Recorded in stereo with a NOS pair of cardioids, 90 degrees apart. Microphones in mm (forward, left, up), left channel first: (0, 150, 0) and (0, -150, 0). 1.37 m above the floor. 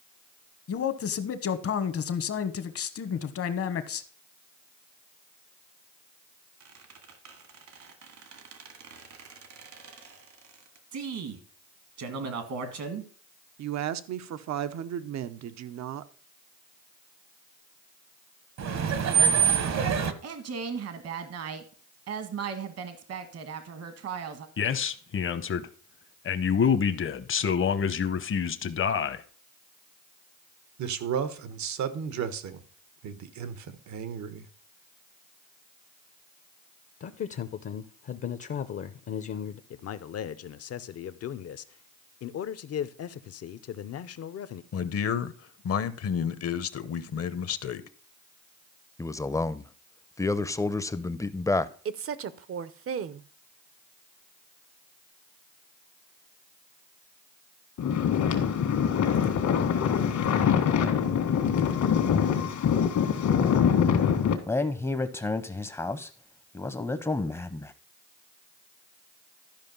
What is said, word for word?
You ought to submit your tongue to some scientific student of dynamics. D. Gentleman of fortune. You asked me for five hundred men, did you not? Aunt Jane had a bad night, as might have been expected after her trials. Yes, he answered, and you will be dead so long as you refuse to die. This rough and sudden dressing made the infant angry. Doctor Templeton had been a traveler in his younger days. It might allege a necessity of doing this in order to give efficacy to the national revenue. My dear, my opinion is that we've made a mistake. He was alone. The other soldiers had been beaten back. It's such a poor thing. When he returned to his house, he was a literal madman.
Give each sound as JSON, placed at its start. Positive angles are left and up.
{"t": 0.7, "sound": "a man speaking", "azimuth_deg": 55, "distance_m": 1.1}
{"t": 6.6, "sound": "a squeak", "azimuth_deg": -70, "distance_m": 1.9}
{"t": 10.9, "sound": "a man speaking", "azimuth_deg": -70, "distance_m": 2.0}
{"t": 13.6, "sound": "a woman speaking", "azimuth_deg": -65, "distance_m": 0.8}
{"t": 18.6, "sound": "laughter", "azimuth_deg": -65, "distance_m": 1.5}
{"t": 20.2, "sound": "a woman speaking", "azimuth_deg": -55, "distance_m": 1.3}
{"t": 24.6, "sound": "a man speaking", "azimuth_deg": 45, "distance_m": 0.9}
{"t": 30.8, "sound": "a man speaking", "azimuth_deg": -70, "distance_m": 1.1}
{"t": 37.0, "sound": "a man speaking", "azimuth_deg": 45, "distance_m": 0.8}
{"t": 39.7, "sound": "a man speaking", "azimuth_deg": 55, "distance_m": 0.8}
{"t": 44.7, "sound": "a man speaking", "azimuth_deg": 50, "distance_m": 0.9}
{"t": 49.0, "sound": "a man speaking", "azimuth_deg": 10, "distance_m": 0.6}
{"t": 51.9, "sound": "a woman speaking", "azimuth_deg": -45, "distance_m": 0.8}
{"t": 57.8, "sound": "snoring", "azimuth_deg": 70, "distance_m": 1.7}
{"t": 64.5, "sound": "a man speaking", "azimuth_deg": 10, "distance_m": 0.7}